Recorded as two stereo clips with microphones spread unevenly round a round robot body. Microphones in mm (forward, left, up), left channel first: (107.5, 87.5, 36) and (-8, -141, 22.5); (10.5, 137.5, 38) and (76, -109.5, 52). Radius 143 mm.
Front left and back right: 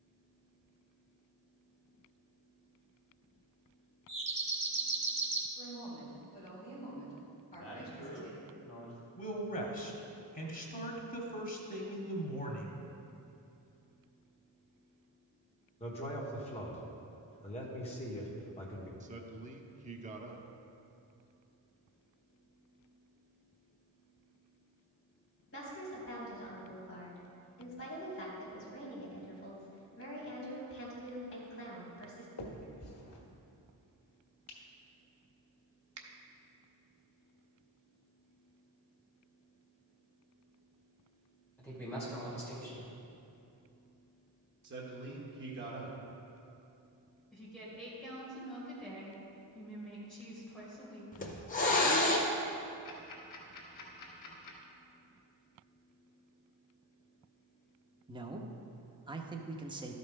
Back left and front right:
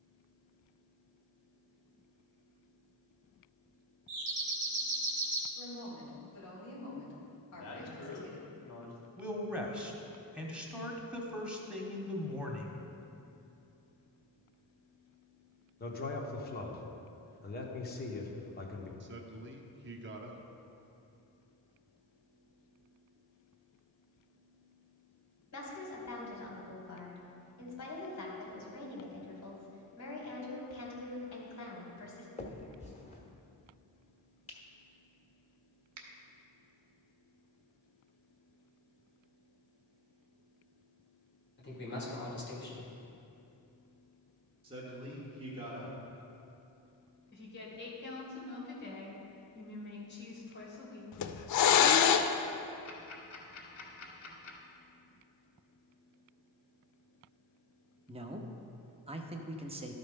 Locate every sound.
4.1 s a doorbell: 75° right, 1.7 m
5.5 s a woman speaking: 130° left, 3 m
7.5 s a man speaking: 105° left, 1.7 m
9.2 s a man speaking: 10° left, 1.3 m
15.8 s a man speaking: 120° left, 1.1 m
19.0 s a man speaking: 80° right, 0.9 m
25.5 s a woman speaking: 110° left, 2.5 m
32.4 s a finger snap: 45° left, 1.4 m
36.0 s a finger snap: 105° right, 1.1 m
41.6 s a man speaking: 145° left, 2.5 m
44.6 s a man speaking: 140° right, 1.2 m
47.3 s a woman speaking: 150° left, 2.5 m
51.1 s a hiss: 130° left, 0.5 m
52.9 s ticking: 65° left, 1.6 m
58.1 s a man speaking: 105° right, 0.7 m